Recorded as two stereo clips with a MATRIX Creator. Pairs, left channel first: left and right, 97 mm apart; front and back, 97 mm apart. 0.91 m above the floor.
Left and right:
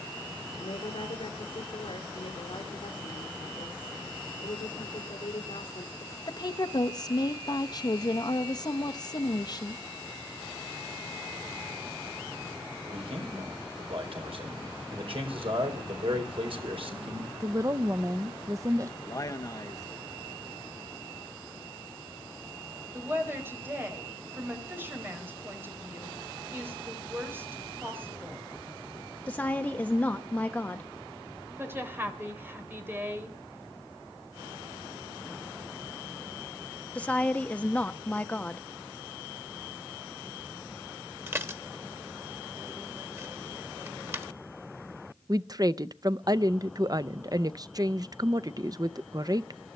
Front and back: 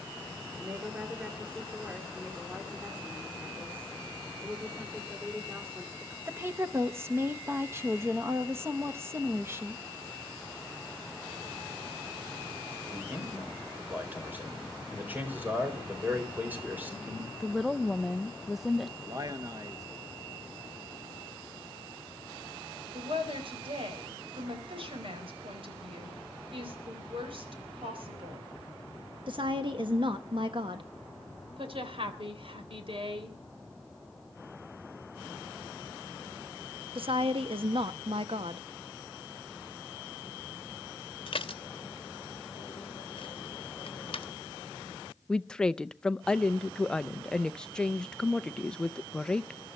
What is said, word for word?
Never buy the breakfast before to make a large investment like this. It will be something for Lady Jocelyn. The paper boats made by children are of a somewhat similar shape. Medium? replied Tarzan. And the chances are that the very place we are seeking... The little woman listened... Lionized. The weather today, from a fisherman's point of view, is the worst possible. Society is not my god. Such a happy, happy day. Society is not my god. We traded from island to island and exchanged commodities with great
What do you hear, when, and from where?
0.6 s a woman speaking: 110° left, 3 m
6.3 s a woman speaking: 120° left, 1.3 m
12.9 s a man speaking: 110° right, 4.5 m
17.4 s a woman speaking: 90° right, 0.7 m
19.0 s a man speaking: 135° left, 1.5 m
22.9 s a woman speaking: 160° right, 4.5 m
29.3 s a woman speaking: 160° left, 1.2 m
31.6 s a woman speaking: 160° right, 3 m
37.0 s a woman speaking: 165° left, 1.0 m
41.3 s dishes clattering: 25° right, 1.1 m
45.3 s a woman speaking: 80° right, 0.5 m